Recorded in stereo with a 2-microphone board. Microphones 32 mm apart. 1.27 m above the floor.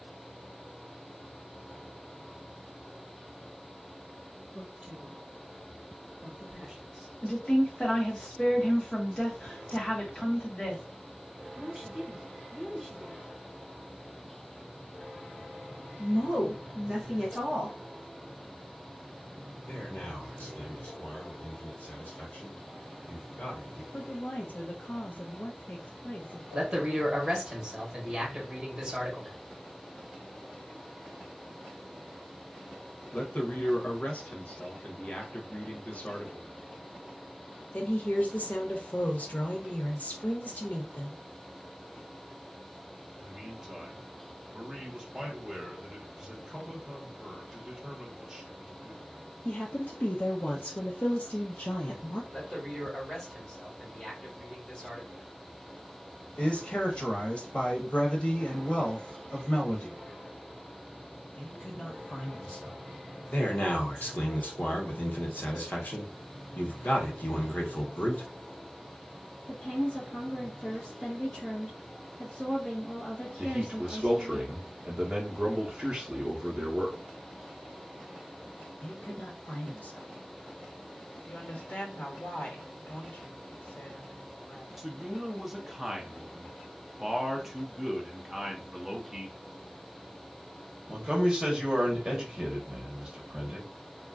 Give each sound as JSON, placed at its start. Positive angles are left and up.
{"t": 4.5, "sound": "a man speaking", "side_deg": -30, "distance_m": 1.7}
{"t": 7.2, "sound": "a woman speaking", "side_deg": 30, "distance_m": 1.2}
{"t": 11.6, "sound": "a woman speaking", "side_deg": -25, "distance_m": 1.9}
{"t": 16.0, "sound": "a woman speaking", "side_deg": -5, "distance_m": 1.1}
{"t": 19.7, "sound": "a man speaking", "side_deg": 75, "distance_m": 1.2}
{"t": 23.9, "sound": "a woman speaking", "side_deg": 60, "distance_m": 0.5}
{"t": 26.5, "sound": "a man speaking", "side_deg": -25, "distance_m": 1.3}
{"t": 33.1, "sound": "a man speaking", "side_deg": 55, "distance_m": 0.7}
{"t": 37.7, "sound": "a woman speaking", "side_deg": 60, "distance_m": 0.7}
{"t": 43.2, "sound": "a man speaking", "side_deg": -15, "distance_m": 1.4}
{"t": 49.5, "sound": "a woman speaking", "side_deg": 55, "distance_m": 0.5}
{"t": 52.3, "sound": "a man speaking", "side_deg": 15, "distance_m": 1.9}
{"t": 56.4, "sound": "a man speaking", "side_deg": 50, "distance_m": 0.8}
{"t": 61.4, "sound": "a man speaking", "side_deg": 45, "distance_m": 1.3}
{"t": 63.3, "sound": "a man speaking", "side_deg": 75, "distance_m": 0.8}
{"t": 69.5, "sound": "a woman speaking", "side_deg": 30, "distance_m": 0.9}
{"t": 73.4, "sound": "a man speaking", "side_deg": -30, "distance_m": 0.6}
{"t": 78.8, "sound": "a man speaking", "side_deg": 70, "distance_m": 0.9}
{"t": 81.3, "sound": "a woman speaking", "side_deg": 80, "distance_m": 1.0}
{"t": 84.8, "sound": "a man speaking", "side_deg": -10, "distance_m": 0.7}
{"t": 90.9, "sound": "a man speaking", "side_deg": -30, "distance_m": 1.3}